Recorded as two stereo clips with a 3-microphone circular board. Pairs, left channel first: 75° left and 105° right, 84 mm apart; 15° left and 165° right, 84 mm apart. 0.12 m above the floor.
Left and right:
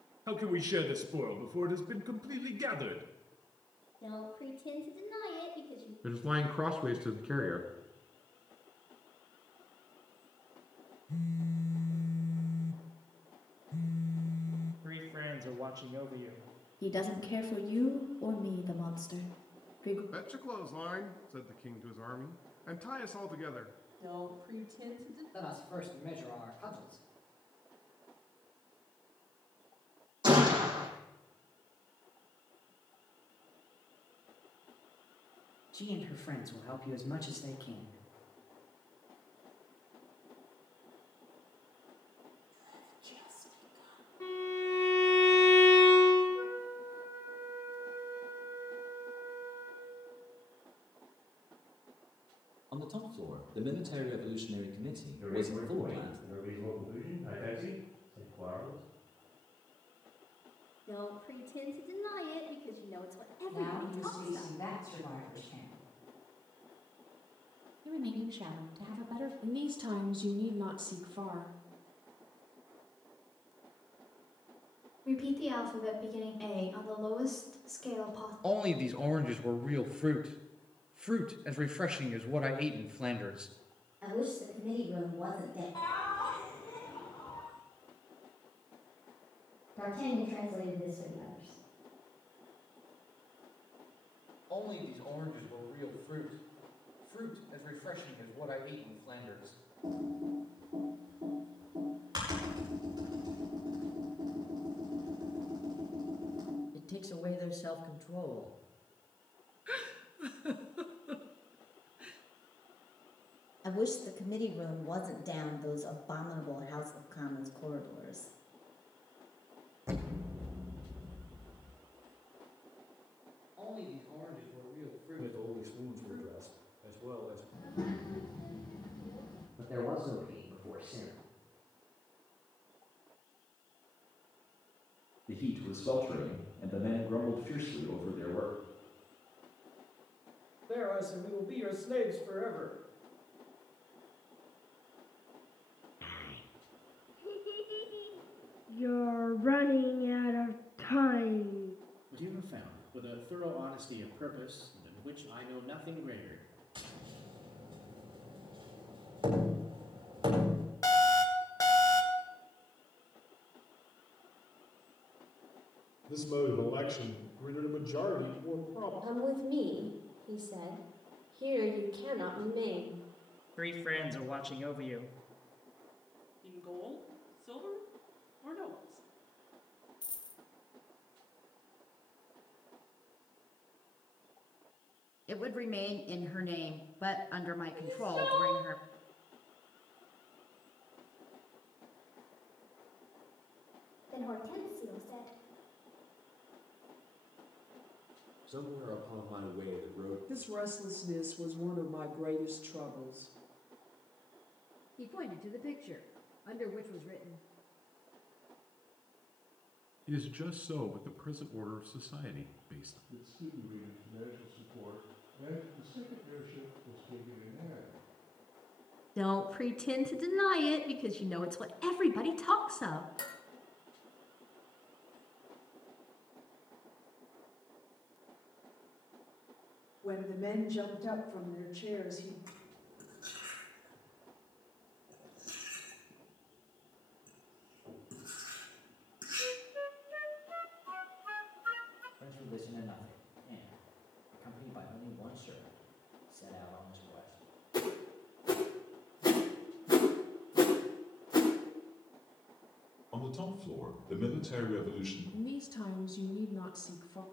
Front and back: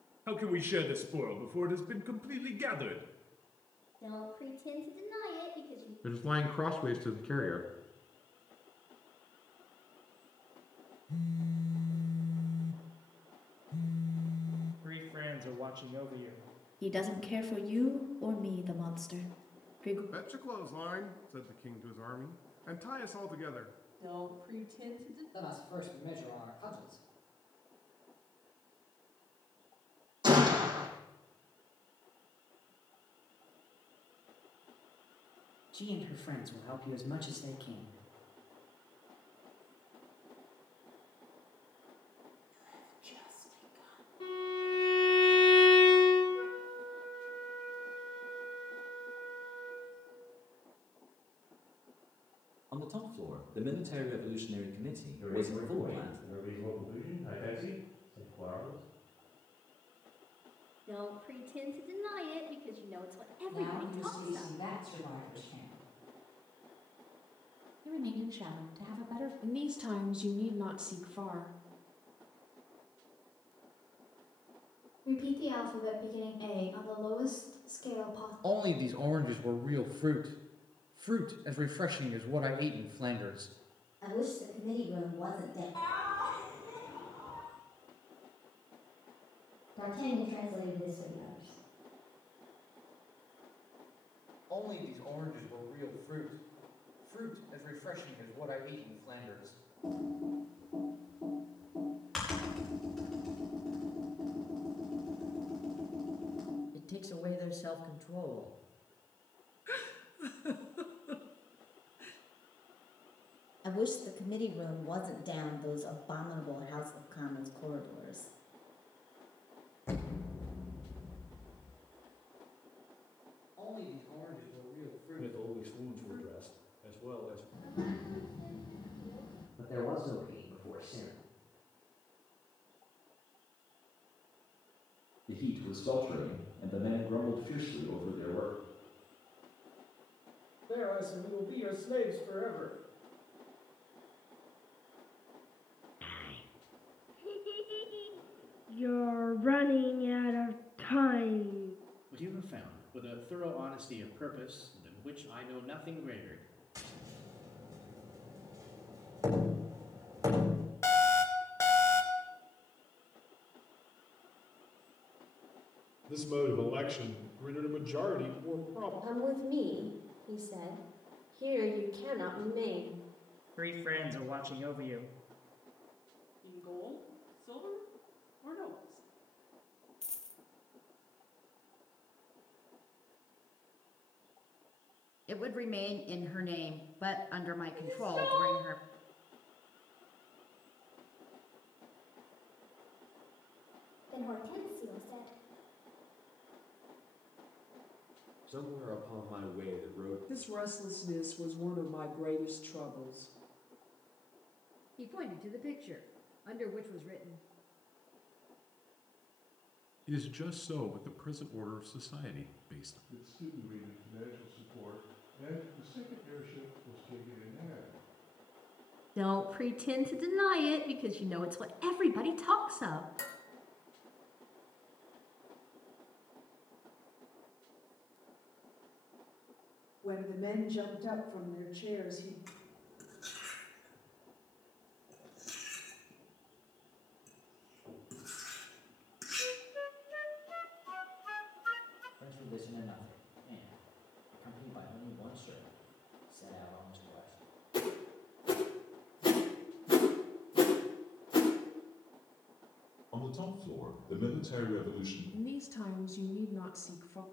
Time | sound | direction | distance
0.3 | a man speaking | 115° right | 1.8 m
4.0 | a woman speaking | 55° left | 4 m
6.0 | a man speaking | 45° right | 1.4 m
11.1 | a phone buzzing | 35° left | 0.8 m
14.8 | a man speaking | 140° right | 2.5 m
16.8 | a woman speaking | 100° left | 3 m
20.1 | a man speaking | 30° left | 1.1 m
24.0 | a woman speaking | 135° right | 4.5 m
25.3 | a man speaking | 5° left | 6.5 m
30.2 | a gunshot | 135° right | 3.5 m
35.7 | a man speaking | 35° left | 4 m
42.5 | whispering | 90° right | 5 m
44.2 | a violin | 20° left | 7.5 m
46.4 | a flute | 65° right | 1.7 m
52.7 | a man speaking | 110° right | 4.5 m
55.2 | a man speaking | 35° right | 9 m
60.9 | a woman speaking | 115° left | 4 m
63.5 | a woman speaking | 25° left | 9.5 m
67.8 | a woman speaking | 125° right | 4 m
69.4 | a woman speaking | 85° right | 3 m
75.0 | a woman speaking | 10° right | 7 m
78.4 | a man speaking | 175° left | 1.9 m
84.0 | a woman speaking | 30° right | 7 m
85.7 | laughter | 40° left | 5.5 m
89.8 | a woman speaking | 5° left | 9.5 m
94.5 | a man speaking | 55° left | 6.5 m
99.8 | typing on a keyboard | 70° right | 8 m
106.7 | a man speaking | 45° left | 2 m
109.7 | a giggle | 35° right | 1.3 m
113.6 | a woman speaking | 35° left | 3 m
119.9 | an explosion | 45° right | 2 m
123.6 | a man speaking | 35° right | 3.5 m
125.2 | a man speaking | 60° right | 4 m
127.5 | a child speaking | 40° left | 3 m
129.6 | a man speaking | 35° right | 4.5 m
135.3 | a man speaking | 20° left | 4.5 m
140.7 | a man speaking | 15° right | 7.5 m
146.0 | a child speaking | 70° left | 0.9 m
152.1 | a man speaking | 90° right | 3.5 m
156.8 | tapping | 115° right | 7.5 m
160.8 | an alarm | 55° left | 1.6 m
166.1 | a man speaking | 105° left | 5.5 m
169.0 | a woman speaking | 125° right | 4.5 m
173.6 | a man speaking | 160° left | 2 m
176.4 | a woman speaking | 15° right | 3.5 m
180.0 | a dropped coin | 100° left | 1.2 m
185.3 | a woman speaking | 50° left | 1.3 m
187.8 | crying | 120° right | 6 m
194.1 | a woman speaking | 30° left | 7 m
198.5 | a man speaking | 95° right | 4.5 m
200.3 | a woman speaking | 45° right | 2.5 m
205.0 | a woman speaking | 110° left | 1.6 m
210.1 | a man speaking | 80° right | 1.3 m
213.1 | a man speaking | 70° right | 8 m
219.2 | a woman speaking | 140° left | 1.3 m
223.2 | dishes clattering | 65° left | 1.8 m
230.0 | a woman speaking | 25° left | 5.5 m
232.5 | cutlery clinking | 75° right | 3.5 m
239.4 | a flute | 70° right | 0.9 m
242.2 | a man speaking | 35° left | 8 m
247.7 | a whoosh | 35° left | 4 m
253.1 | a man speaking | 10° right | 5.5 m
255.3 | a woman speaking | 60° left | 2.5 m